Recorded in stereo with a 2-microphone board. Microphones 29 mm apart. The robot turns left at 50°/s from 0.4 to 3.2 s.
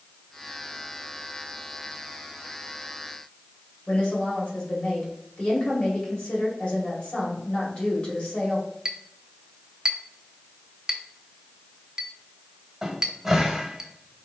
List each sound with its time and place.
3.9 s a woman speaking: 40° left (ahead or behind), 2 m
8.8 s a clink: 20° right (ahead or behind), 0.6 m
12.8 s a cupboard door: 10° right (ahead or behind), 1.0 m